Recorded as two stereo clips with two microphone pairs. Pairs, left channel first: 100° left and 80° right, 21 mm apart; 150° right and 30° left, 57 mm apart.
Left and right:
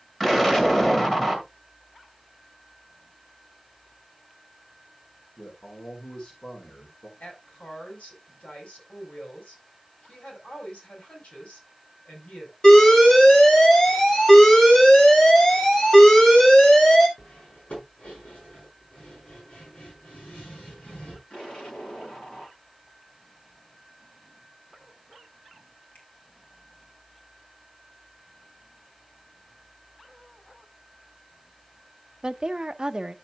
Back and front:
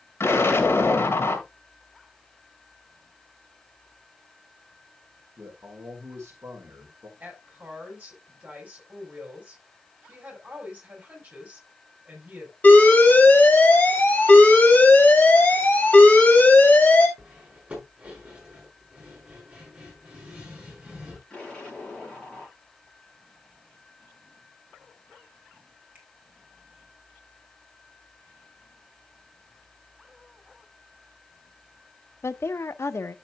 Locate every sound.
0.2 s an explosion: 170° left, 2 m
5.4 s a man speaking: 80° left, 3 m
7.2 s a woman speaking: 100° left, 5.5 m
12.6 s an alarm: 155° left, 3 m
17.2 s cutlery clinking: 105° left, 6.5 m
21.3 s an explosion: 135° left, 9.5 m
25.9 s a finger snap: 95° left, 3.5 m
32.2 s a woman speaking: 120° right, 0.7 m